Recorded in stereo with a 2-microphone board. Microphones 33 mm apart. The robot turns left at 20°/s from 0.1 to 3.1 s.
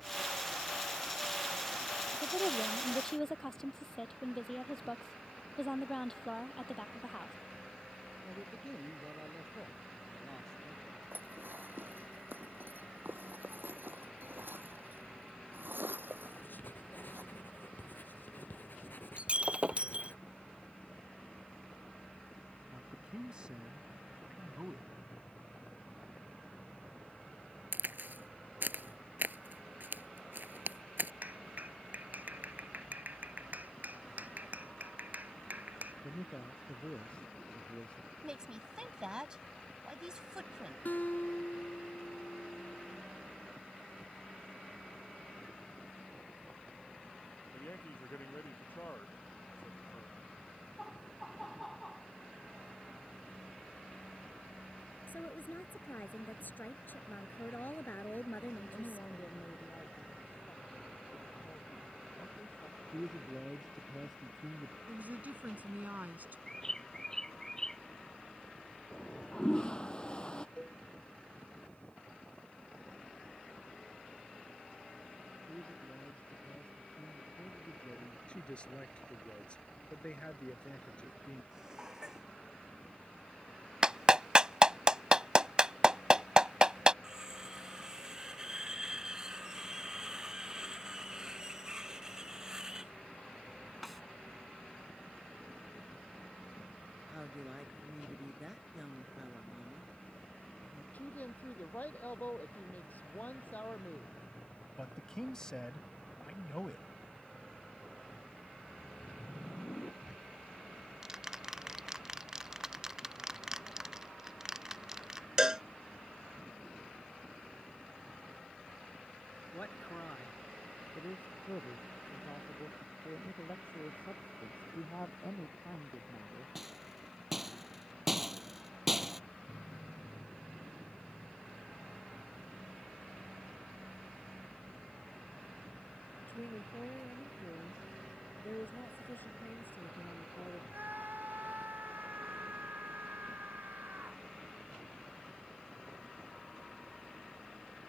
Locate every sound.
2.2 s a woman speaking: 35° left (ahead or behind); by 7.3 s 20° left (ahead or behind)
8.2 s a man speaking: 25° left (ahead or behind)
11.1 s dishes clattering: 85° right
16.2 s writing: 70° left (ahead or behind)
19.2 s breaking glass: 35° right (ahead or behind)
22.7 s a man speaking: 30° right (ahead or behind)
27.7 s a crack: 65° right (ahead or behind)
31.2 s a clap: 60° right (ahead or behind)
36.0 s a man speaking: 35° left (ahead or behind)
38.2 s a woman speaking: 25° right (ahead or behind)
40.9 s a guitar: 60° left (ahead or behind)
47.5 s a man speaking: 70° left (ahead or behind)
50.8 s laughter: centre (ahead or behind)
55.1 s a woman speaking: 65° left (ahead or behind)
58.7 s a woman speaking: 75° left (ahead or behind)
62.9 s a man speaking: 5° left (ahead or behind)
64.9 s a woman speaking: 55° right (ahead or behind)
66.5 s a bird: 15° left (ahead or behind)
68.9 s a toilet flushing: 30° left (ahead or behind)
70.6 s a cowbell: 40° left (ahead or behind)
75.5 s a man speaking: 40° left (ahead or behind)
78.3 s a man speaking: 35° left (ahead or behind)
81.5 s dishes clattering: 20° right (ahead or behind)
83.8 s a clap: 25° right (ahead or behind)
87.0 s cutlery clinking: 15° right (ahead or behind)
93.8 s a snare drum: centre (ahead or behind)
97.1 s a woman speaking: 5° right (ahead or behind)
100.9 s a woman speaking: 55° left (ahead or behind)
104.8 s a man speaking: 20° left (ahead or behind)
108.4 s a whoosh: 50° left (ahead or behind)
110.0 s ticking: 15° right (ahead or behind)
115.4 s a cowbell: 20° right (ahead or behind)
119.5 s a man speaking: 40° left (ahead or behind)
121.0 s a man speaking: 45° left (ahead or behind)
126.5 s a rattle: 10° right (ahead or behind)
129.5 s footsteps: 70° left (ahead or behind); by 137.2 s 55° left (ahead or behind)
136.2 s a woman speaking: 60° left (ahead or behind)
140.7 s a scream: 75° right (ahead or behind)